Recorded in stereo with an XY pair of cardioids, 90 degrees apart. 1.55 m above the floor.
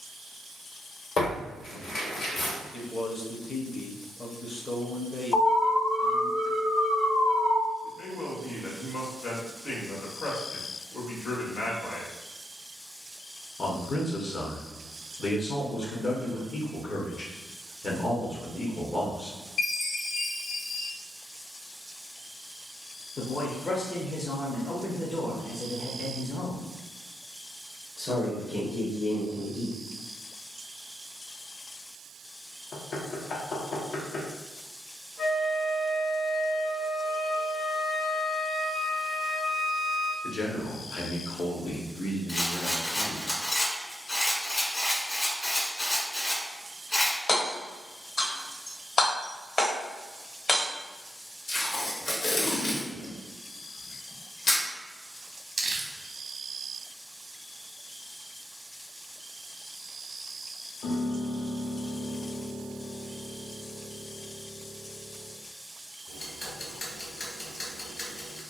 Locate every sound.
1.2 s tearing paper: 65° left, 1.5 m
2.7 s a man speaking: 30° left, 0.7 m
5.3 s an alarm: 55° left, 1.2 m
7.8 s a man speaking: 60° left, 1.2 m
13.6 s a man speaking: 50° left, 0.8 m
19.6 s a chime: 70° left, 1.1 m
23.2 s a man speaking: 45° left, 0.7 m
28.0 s a man speaking: 50° left, 1.0 m
32.7 s knocking: 65° left, 0.6 m
35.2 s a flute: 50° left, 1.6 m
40.2 s a man speaking: 60° left, 0.9 m
42.3 s a rattle: 40° left, 1.3 m
47.3 s hammering: 45° left, 1.0 m
51.5 s tape being pulled: 50° left, 1.0 m
55.6 s crumpling: 45° right, 0.6 m
60.8 s a piano: 70° left, 1.4 m
66.1 s ticking: 55° left, 1.6 m